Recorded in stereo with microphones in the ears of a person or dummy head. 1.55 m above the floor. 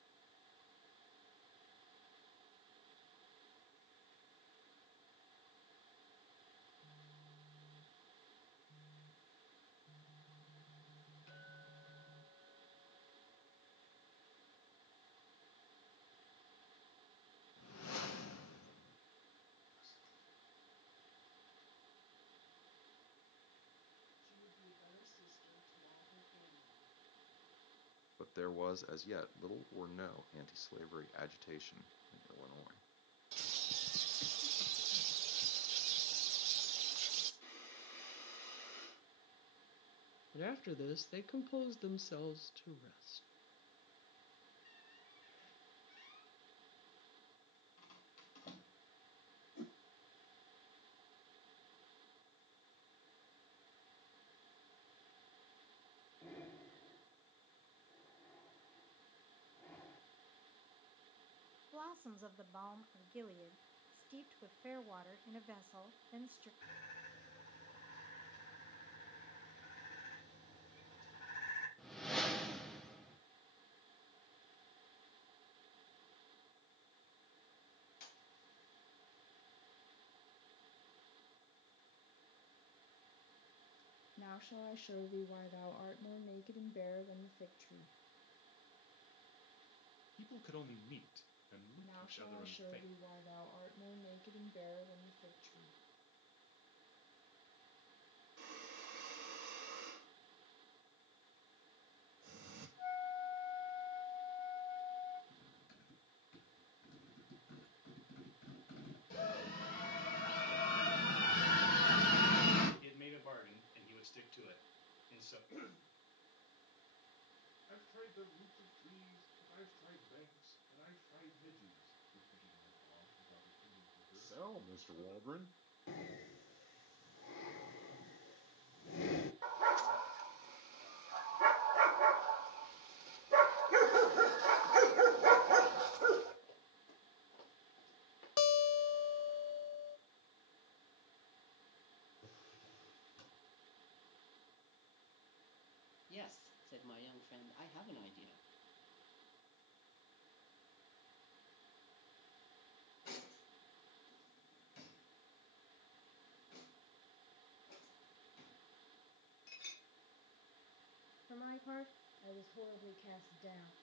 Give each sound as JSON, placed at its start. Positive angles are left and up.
{"t": 6.6, "sound": "a phone buzzing", "side_deg": 40, "distance_m": 4.5}
{"t": 11.3, "sound": "a clink", "side_deg": 75, "distance_m": 9.0}
{"t": 17.6, "sound": "a whoosh", "side_deg": 75, "distance_m": 1.0}
{"t": 19.7, "sound": "whispering", "side_deg": 70, "distance_m": 3.0}
{"t": 24.2, "sound": "a woman speaking", "side_deg": 85, "distance_m": 8.0}
{"t": 28.2, "sound": "a man speaking", "side_deg": 65, "distance_m": 0.5}
{"t": 33.3, "sound": "a bird", "side_deg": -40, "distance_m": 0.6}
{"t": 37.4, "sound": "breathing", "side_deg": 20, "distance_m": 2.5}
{"t": 40.3, "sound": "a woman speaking", "side_deg": 50, "distance_m": 0.7}
{"t": 44.6, "sound": "a squeak", "side_deg": 50, "distance_m": 3.0}
{"t": 49.5, "sound": "a whoosh", "side_deg": 70, "distance_m": 5.0}
{"t": 56.2, "sound": "breathing", "side_deg": 5, "distance_m": 0.9}
{"t": 61.7, "sound": "a woman speaking", "side_deg": -10, "distance_m": 0.7}
{"t": 66.6, "sound": "a bird", "side_deg": 70, "distance_m": 8.0}
{"t": 71.8, "sound": "a whoosh", "side_deg": 10, "distance_m": 1.4}
{"t": 78.0, "sound": "a pop", "side_deg": 55, "distance_m": 3.0}
{"t": 84.2, "sound": "a woman speaking", "side_deg": 55, "distance_m": 0.5}
{"t": 90.2, "sound": "a man speaking", "side_deg": 65, "distance_m": 1.6}
{"t": 91.8, "sound": "a woman speaking", "side_deg": 40, "distance_m": 2.0}
{"t": 98.4, "sound": "breathing", "side_deg": -65, "distance_m": 1.5}
{"t": 102.8, "sound": "a flute", "side_deg": 75, "distance_m": 6.5}
{"t": 105.3, "sound": "cutlery clinking", "side_deg": 65, "distance_m": 3.5}
{"t": 109.1, "sound": "a scream", "side_deg": 55, "distance_m": 5.5}
{"t": 112.8, "sound": "a man speaking", "side_deg": 60, "distance_m": 4.5}
{"t": 115.5, "sound": "a cough", "side_deg": 45, "distance_m": 2.5}
{"t": 117.7, "sound": "a man speaking", "side_deg": 70, "distance_m": 5.5}
{"t": 124.1, "sound": "a man speaking", "side_deg": -20, "distance_m": 0.7}
{"t": 125.9, "sound": "breathing", "side_deg": 70, "distance_m": 0.7}
{"t": 129.4, "sound": "a dog barking", "side_deg": -45, "distance_m": 2.0}
{"t": 136.4, "sound": "running footsteps", "side_deg": 70, "distance_m": 7.0}
{"t": 138.4, "sound": "a guitar", "side_deg": 80, "distance_m": 0.8}
{"t": 142.2, "sound": "a drawer", "side_deg": 75, "distance_m": 5.0}
{"t": 146.1, "sound": "a woman speaking", "side_deg": 50, "distance_m": 2.0}
{"t": 153.1, "sound": "cutlery clinking", "side_deg": 60, "distance_m": 4.5}
{"t": 159.5, "sound": "a clink", "side_deg": 45, "distance_m": 1.3}
{"t": 161.3, "sound": "a woman speaking", "side_deg": 50, "distance_m": 1.1}